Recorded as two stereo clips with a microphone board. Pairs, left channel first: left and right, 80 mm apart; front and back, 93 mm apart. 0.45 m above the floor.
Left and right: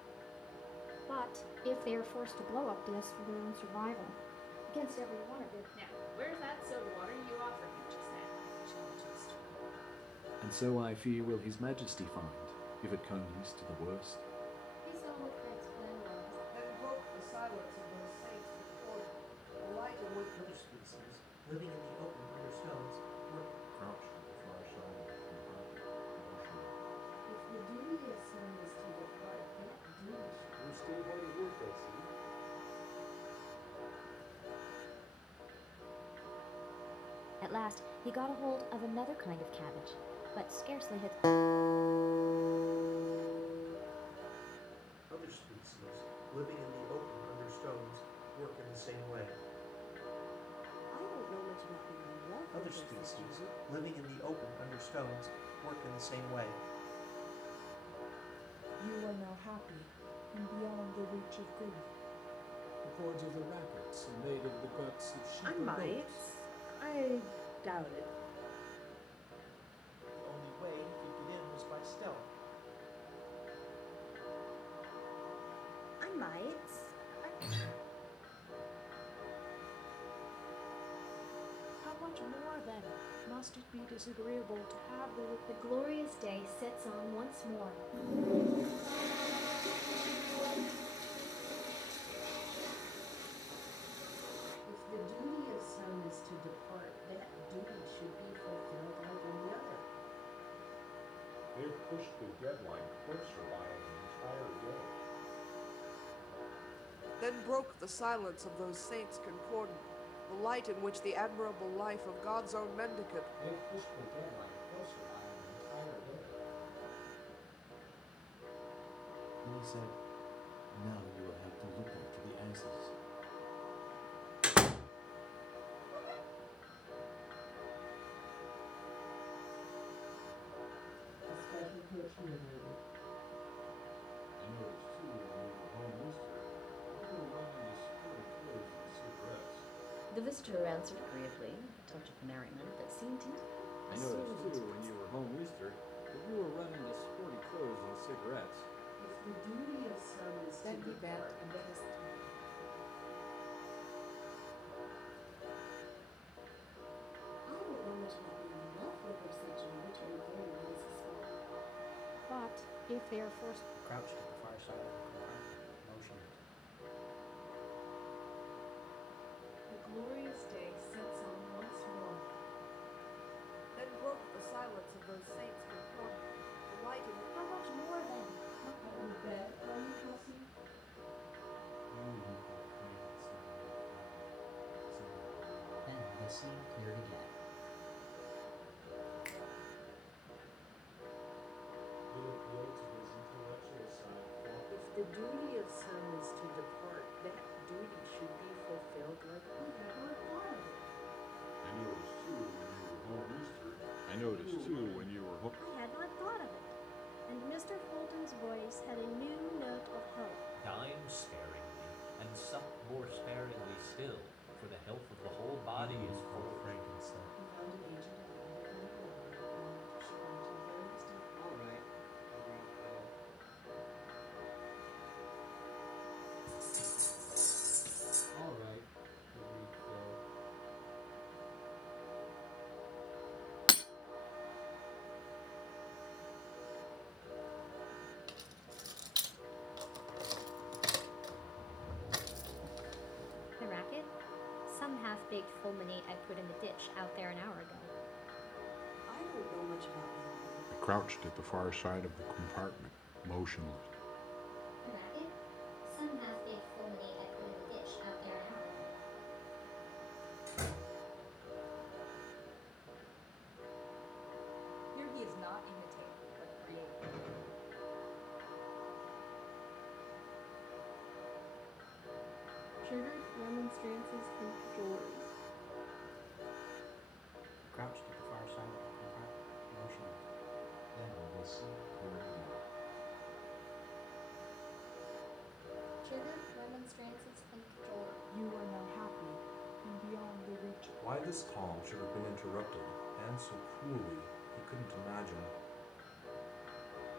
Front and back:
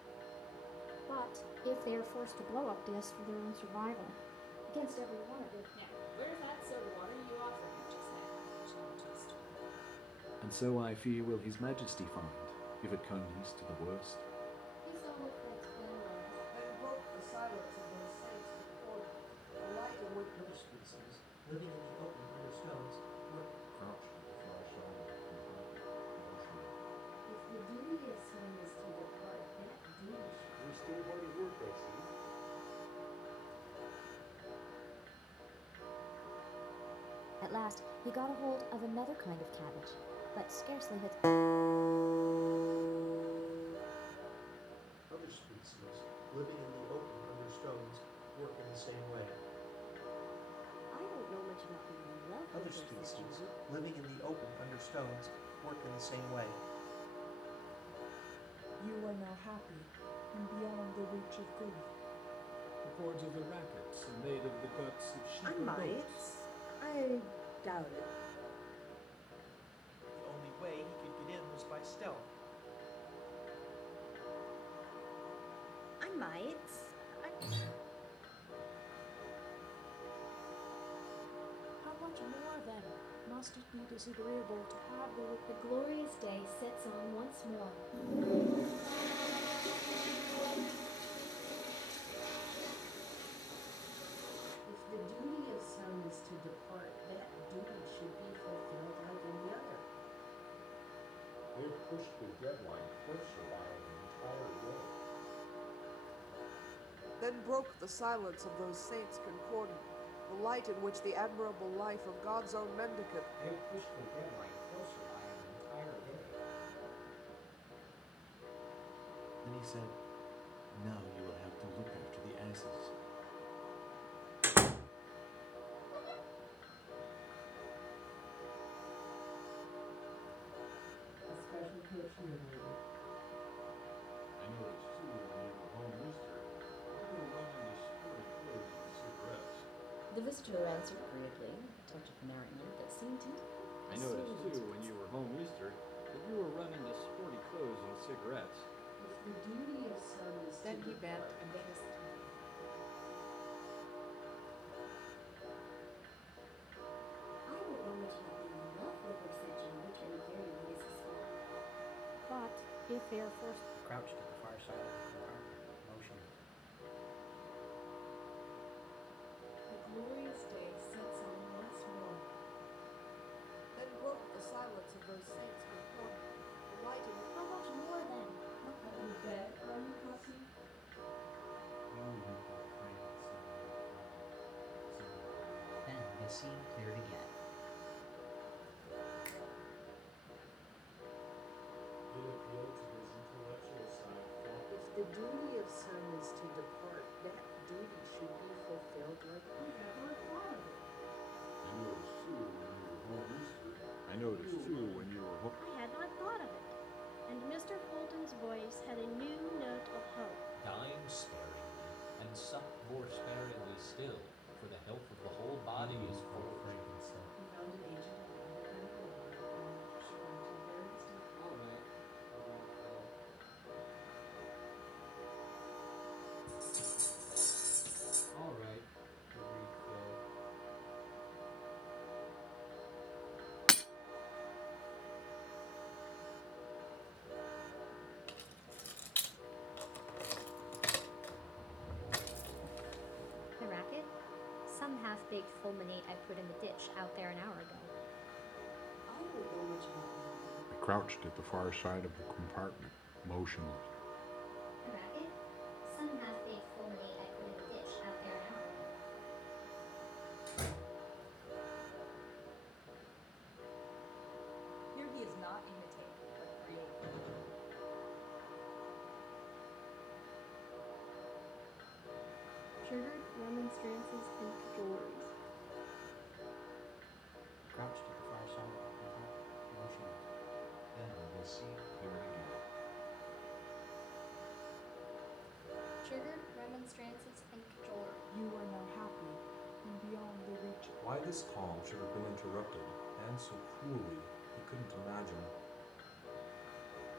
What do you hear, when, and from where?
1.1 s a woman speaking: 10° left, 1.9 m; by 5.7 s 160° left, 2 m
5.8 s a woman speaking: 10° right, 5 m
10.4 s a man speaking: 45° right, 1.1 m
14.8 s a woman speaking: 40° right, 8.5 m
16.5 s a woman speaking: 130° right, 2.5 m
20.4 s a man speaking: 35° right, 7.5 m
23.6 s a man speaking: 30° right, 7 m
27.3 s a woman speaking: 60° right, 9.5 m
30.6 s a man speaking: 115° left, 1.7 m
37.4 s a woman speaking: 160° right, 1.0 m
41.2 s a guitar: 60° left, 1.0 m
45.1 s a man speaking: 145° right, 5 m
50.9 s a woman speaking: 105° left, 0.9 m
52.5 s a man speaking: 45° left, 2.5 m
58.8 s a woman speaking: 130° right, 1.5 m
62.8 s a man speaking: 110° right, 1.5 m
65.4 s a woman speaking: 35° right, 1.5 m
70.2 s a man speaking: 90° right, 2 m
76.0 s a woman speaking: 85° left, 1.5 m
77.4 s a guitar: 15° right, 5 m
81.8 s a woman speaking: 165° right, 1.3 m
85.5 s a woman speaking: 10° right, 1.8 m
87.9 s a toilet flushing: 50° right, 2.5 m
94.7 s a woman speaking: 125° right, 5.5 m
101.5 s a man speaking: 25° right, 2 m
107.2 s a woman speaking: 175° left, 0.8 m
113.4 s a man speaking: 115° right, 9.5 m
119.4 s a man speaking: 95° left, 3 m
124.4 s a door slam: 150° right, 0.5 m
125.9 s a giggle: 40° right, 9 m
131.3 s a woman speaking: 65° left, 5 m
134.4 s a man speaking: 80° right, 4.5 m
140.1 s a woman speaking: 15° right, 1.9 m
143.9 s a man speaking: 110° left, 1.2 m
149.0 s a woman speaking: 145° right, 4.5 m
150.6 s a woman speaking: 100° left, 1.7 m
157.5 s a woman speaking: 110° right, 9 m
162.3 s a woman speaking: 150° left, 0.8 m
163.8 s a man speaking: 65° left, 2 m
169.7 s a woman speaking: 10° right, 5 m
173.8 s a woman speaking: 25° left, 1.5 m
177.3 s a woman speaking: 25° left, 2.5 m
178.8 s a woman speaking: 65° right, 7.5 m
181.9 s a man speaking: 55° left, 3.5 m
185.9 s a man speaking: 85° right, 4.5 m
189.2 s a finger snap: 10° right, 1.8 m
192.1 s a man speaking: 115° right, 8.5 m
194.7 s a woman speaking: 140° right, 2 m
199.6 s a woman speaking: 65° right, 9 m
201.6 s a man speaking: 10° left, 6.5 m
204.1 s a man speaking: 15° left, 0.8 m
205.6 s a woman speaking: 65° left, 1.2 m
210.6 s a man speaking: 30° right, 2.5 m
215.7 s a man speaking: 5° right, 3.5 m
217.4 s a woman speaking: 110° right, 6 m
221.3 s a man speaking: 30° left, 7.5 m
226.5 s a bell: 40° left, 3 m
228.3 s a man speaking: 65° right, 7 m
233.7 s breaking glass: 85° left, 0.6 m
238.3 s keys jangling: 65° right, 1.3 m
243.6 s a woman speaking: 135° left, 1.1 m
249.1 s a woman speaking: 5° left, 2.5 m
250.7 s a man speaking: 35° left, 0.8 m
254.8 s a woman speaking: 115° right, 9.5 m
260.5 s a door slam: 40° right, 9 m
264.9 s a woman speaking: 50° right, 2 m
267.0 s a gunshot: 15° right, 4.5 m
272.8 s a woman speaking: 45° right, 1.1 m
277.6 s a man speaking: 30° left, 3 m
280.9 s a man speaking: 90° right, 8.5 m
286.0 s a woman speaking: 90° right, 2.5 m
288.3 s a woman speaking: 50° right, 1.2 m
291.0 s a man speaking: 40° left, 2.5 m